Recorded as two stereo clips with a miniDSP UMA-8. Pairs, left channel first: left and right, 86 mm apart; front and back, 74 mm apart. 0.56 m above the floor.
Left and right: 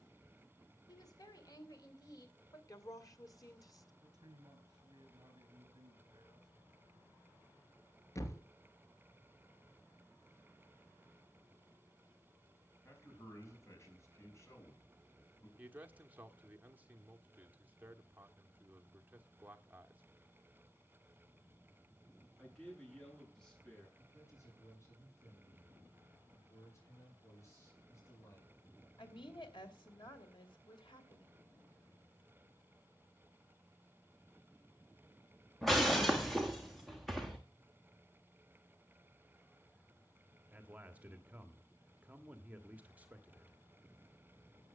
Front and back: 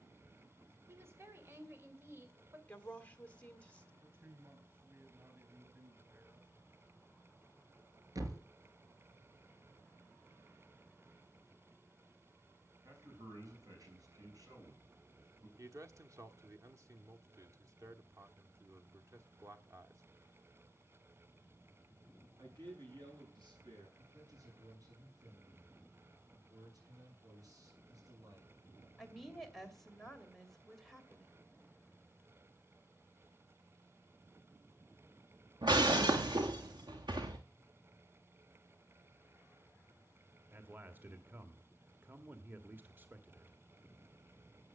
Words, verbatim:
He was very angry indeed, but Gavroche was seen to... For two months we have not even been there. After her infections came Selwyn. He addressed himself to the unseen multitudes who stared upon him through those grotesque black eyes. I gave a yell of despair. That is a glimpse of infinity. Words cannot voice his delight. I mean it as synonymous with happiness. At last it had come. Come when he had least expected it.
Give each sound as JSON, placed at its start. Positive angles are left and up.
{"t": 0.9, "sound": "a woman speaking", "azimuth_deg": 125, "distance_m": 3.0}
{"t": 2.7, "sound": "a woman speaking", "azimuth_deg": 65, "distance_m": 1.9}
{"t": 4.0, "sound": "a man speaking", "azimuth_deg": -130, "distance_m": 3.5}
{"t": 8.2, "sound": "a thud", "azimuth_deg": 145, "distance_m": 2.5}
{"t": 12.8, "sound": "a man speaking", "azimuth_deg": 145, "distance_m": 5.5}
{"t": 15.6, "sound": "a man speaking", "azimuth_deg": -155, "distance_m": 1.2}
{"t": 22.4, "sound": "a man speaking", "azimuth_deg": 175, "distance_m": 8.5}
{"t": 24.0, "sound": "a man speaking", "azimuth_deg": 145, "distance_m": 7.5}
{"t": 29.0, "sound": "a woman speaking", "azimuth_deg": 85, "distance_m": 2.5}
{"t": 35.6, "sound": "breaking glass", "azimuth_deg": 180, "distance_m": 2.0}
{"t": 40.5, "sound": "a man speaking", "azimuth_deg": -145, "distance_m": 1.3}